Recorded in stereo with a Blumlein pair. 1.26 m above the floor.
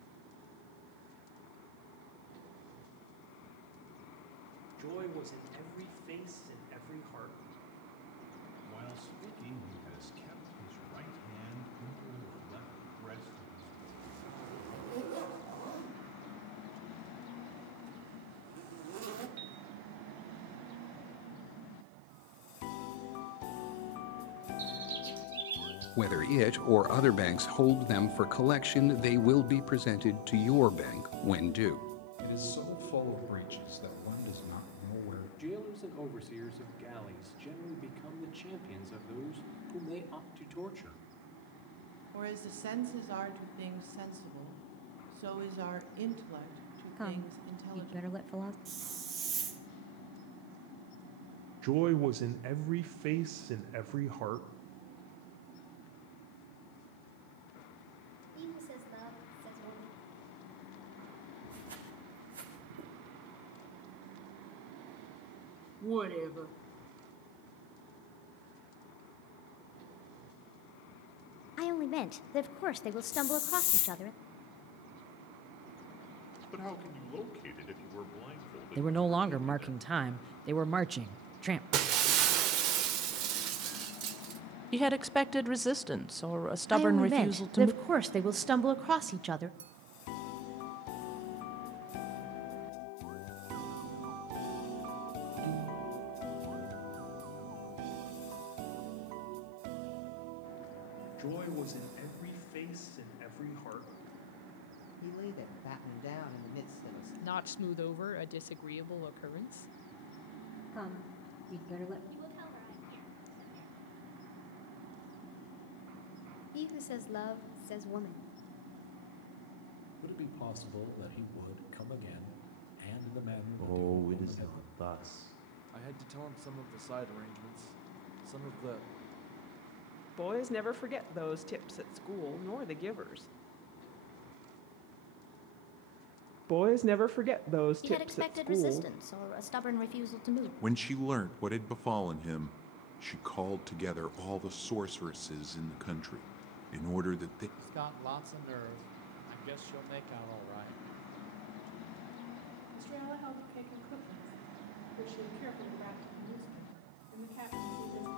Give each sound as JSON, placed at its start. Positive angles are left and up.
{"t": 4.8, "sound": "a man speaking", "azimuth_deg": -55, "distance_m": 4.0}
{"t": 8.7, "sound": "a man speaking", "azimuth_deg": -30, "distance_m": 5.0}
{"t": 13.8, "sound": "a zipper", "azimuth_deg": -50, "distance_m": 3.0}
{"t": 19.4, "sound": "a piano", "azimuth_deg": -40, "distance_m": 4.0}
{"t": 24.6, "sound": "a bird", "azimuth_deg": -65, "distance_m": 3.0}
{"t": 26.0, "sound": "a man speaking", "azimuth_deg": 45, "distance_m": 0.6}
{"t": 32.2, "sound": "a man speaking", "azimuth_deg": 65, "distance_m": 2.0}
{"t": 35.4, "sound": "a man speaking", "azimuth_deg": 0, "distance_m": 4.0}
{"t": 42.1, "sound": "a woman speaking", "azimuth_deg": -60, "distance_m": 2.0}
{"t": 47.0, "sound": "a woman speaking", "azimuth_deg": -5, "distance_m": 1.0}
{"t": 48.6, "sound": "a hiss", "azimuth_deg": -30, "distance_m": 3.5}
{"t": 51.6, "sound": "a man speaking", "azimuth_deg": -45, "distance_m": 1.0}
{"t": 58.4, "sound": "a woman speaking", "azimuth_deg": -50, "distance_m": 5.0}
{"t": 61.4, "sound": "footsteps", "azimuth_deg": -70, "distance_m": 5.0}
{"t": 65.8, "sound": "a woman speaking", "azimuth_deg": -20, "distance_m": 2.0}
{"t": 71.6, "sound": "a woman speaking", "azimuth_deg": 35, "distance_m": 1.0}
{"t": 73.1, "sound": "a hiss", "azimuth_deg": 40, "distance_m": 1.2}
{"t": 76.5, "sound": "a man speaking", "azimuth_deg": 15, "distance_m": 3.0}
{"t": 78.8, "sound": "a man speaking", "azimuth_deg": -15, "distance_m": 0.7}
{"t": 81.7, "sound": "breaking glass", "azimuth_deg": -40, "distance_m": 2.0}
{"t": 84.7, "sound": "a woman speaking", "azimuth_deg": 0, "distance_m": 0.7}
{"t": 86.7, "sound": "a woman speaking", "azimuth_deg": -20, "distance_m": 1.0}
{"t": 89.6, "sound": "a clink", "azimuth_deg": -60, "distance_m": 1.9}
{"t": 95.4, "sound": "a piano", "azimuth_deg": -65, "distance_m": 1.0}
{"t": 101.2, "sound": "a man speaking", "azimuth_deg": 55, "distance_m": 3.0}
{"t": 105.0, "sound": "a man speaking", "azimuth_deg": 60, "distance_m": 1.0}
{"t": 107.2, "sound": "a woman speaking", "azimuth_deg": 60, "distance_m": 0.5}
{"t": 110.7, "sound": "a woman speaking", "azimuth_deg": 5, "distance_m": 3.0}
{"t": 112.1, "sound": "a woman speaking", "azimuth_deg": -55, "distance_m": 3.5}
{"t": 116.5, "sound": "a woman speaking", "azimuth_deg": 55, "distance_m": 1.4}
{"t": 120.0, "sound": "a man speaking", "azimuth_deg": 65, "distance_m": 2.5}
{"t": 123.6, "sound": "a man speaking", "azimuth_deg": -60, "distance_m": 1.0}
{"t": 125.7, "sound": "a man speaking", "azimuth_deg": -30, "distance_m": 1.7}
{"t": 130.2, "sound": "a woman speaking", "azimuth_deg": 15, "distance_m": 1.7}
{"t": 136.5, "sound": "a woman speaking", "azimuth_deg": -40, "distance_m": 0.6}
{"t": 137.8, "sound": "a woman speaking", "azimuth_deg": 50, "distance_m": 1.3}
{"t": 140.6, "sound": "a man speaking", "azimuth_deg": -5, "distance_m": 0.8}
{"t": 147.6, "sound": "a man speaking", "azimuth_deg": -60, "distance_m": 1.1}
{"t": 152.8, "sound": "a woman speaking", "azimuth_deg": -60, "distance_m": 4.5}